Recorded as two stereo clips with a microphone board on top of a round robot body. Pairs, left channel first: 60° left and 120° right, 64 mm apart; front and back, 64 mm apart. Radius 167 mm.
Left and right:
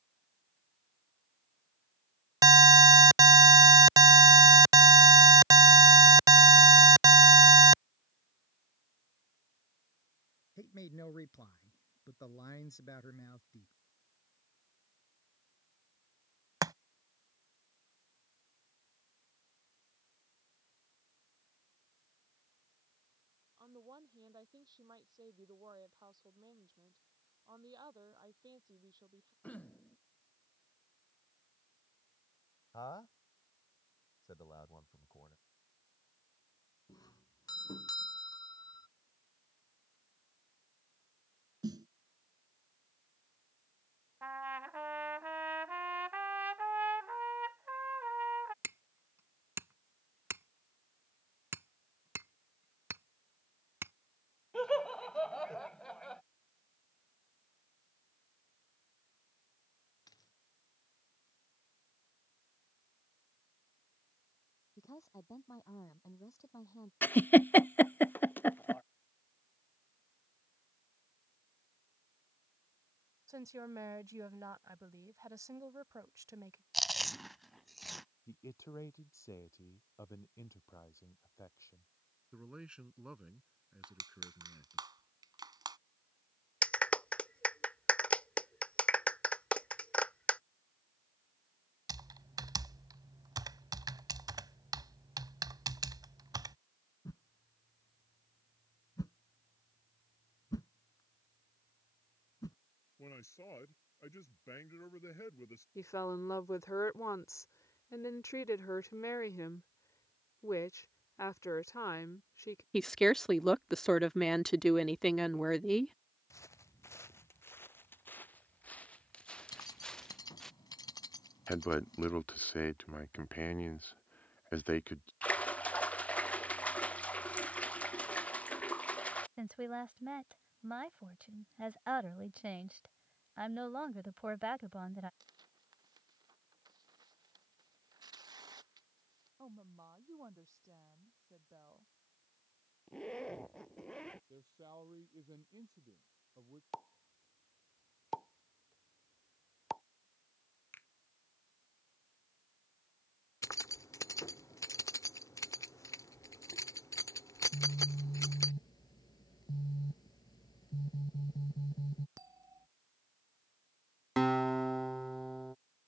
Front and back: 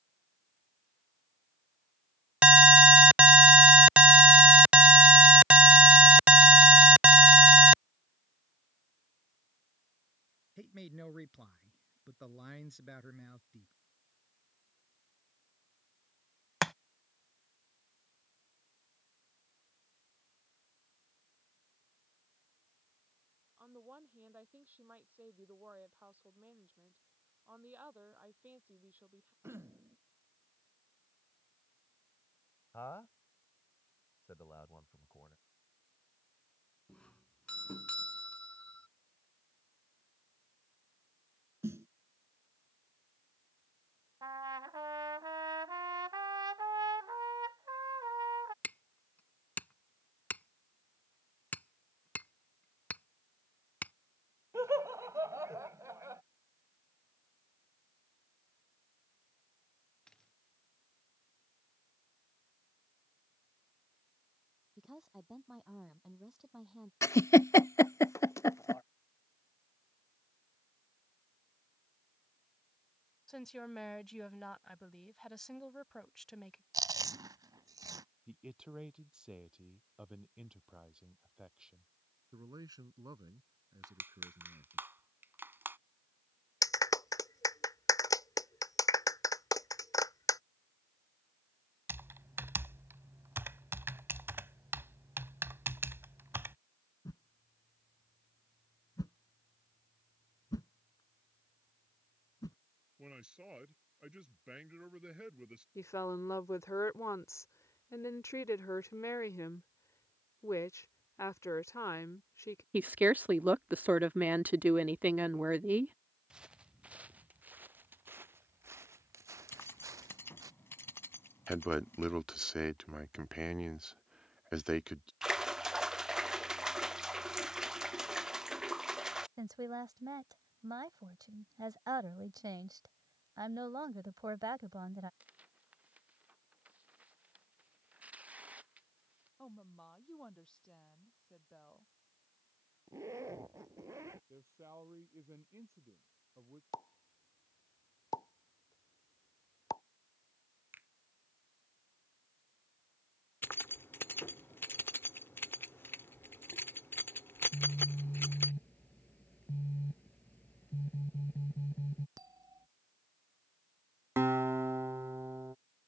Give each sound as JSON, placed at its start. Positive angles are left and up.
{"t": 2.4, "sound": "an alarm", "azimuth_deg": -110}
{"t": 10.6, "sound": "a man speaking", "azimuth_deg": 90}
{"t": 16.6, "sound": "chopping", "azimuth_deg": -85}
{"t": 23.6, "sound": "a woman speaking", "azimuth_deg": -115}
{"t": 29.4, "sound": "throat clearing", "azimuth_deg": 130}
{"t": 32.7, "sound": "a man speaking", "azimuth_deg": 55}
{"t": 36.9, "sound": "a doorbell", "azimuth_deg": 75}
{"t": 41.6, "sound": "a snare drum", "azimuth_deg": -130}
{"t": 44.2, "sound": "a trumpet", "azimuth_deg": 180}
{"t": 48.6, "sound": "hammering", "azimuth_deg": -65}
{"t": 54.5, "sound": "laughter", "azimuth_deg": 140}
{"t": 60.1, "sound": "a dropped coin", "azimuth_deg": 80}
{"t": 64.8, "sound": "a woman speaking", "azimuth_deg": 95}
{"t": 67.0, "sound": "a giggle", "azimuth_deg": 10}
{"t": 73.3, "sound": "a woman speaking", "azimuth_deg": -85}
{"t": 76.7, "sound": "chewing", "azimuth_deg": 150}
{"t": 78.3, "sound": "a man speaking", "azimuth_deg": 100}
{"t": 82.3, "sound": "a man speaking", "azimuth_deg": 165}
{"t": 83.8, "sound": "crushing", "azimuth_deg": -125}
{"t": 86.6, "sound": "a clap", "azimuth_deg": -5}
{"t": 91.9, "sound": "typing on a keyboard", "azimuth_deg": -125}
{"t": 97.0, "sound": "a whoosh", "azimuth_deg": 30}
{"t": 103.0, "sound": "a man speaking", "azimuth_deg": 105}
{"t": 105.8, "sound": "a woman speaking", "azimuth_deg": 30}
{"t": 112.7, "sound": "a woman speaking", "azimuth_deg": 140}
{"t": 116.3, "sound": "footsteps", "azimuth_deg": 105}
{"t": 119.5, "sound": "keys jangling", "azimuth_deg": 55}
{"t": 121.5, "sound": "a man speaking", "azimuth_deg": 110}
{"t": 125.2, "sound": "a splash", "azimuth_deg": 105}
{"t": 129.4, "sound": "a woman speaking", "azimuth_deg": 170}
{"t": 135.2, "sound": "tearing paper", "azimuth_deg": -110}
{"t": 139.4, "sound": "a woman speaking", "azimuth_deg": -80}
{"t": 142.9, "sound": "a zipper", "azimuth_deg": 140}
{"t": 144.3, "sound": "a man speaking", "azimuth_deg": -135}
{"t": 146.7, "sound": "a pop", "azimuth_deg": -25}
{"t": 150.7, "sound": "a finger snap", "azimuth_deg": 120}
{"t": 153.4, "sound": "keys jangling", "azimuth_deg": 50}
{"t": 157.5, "sound": "a phone buzzing", "azimuth_deg": 65}
{"t": 162.2, "sound": "a bell", "azimuth_deg": -155}
{"t": 164.2, "sound": "a guitar", "azimuth_deg": 145}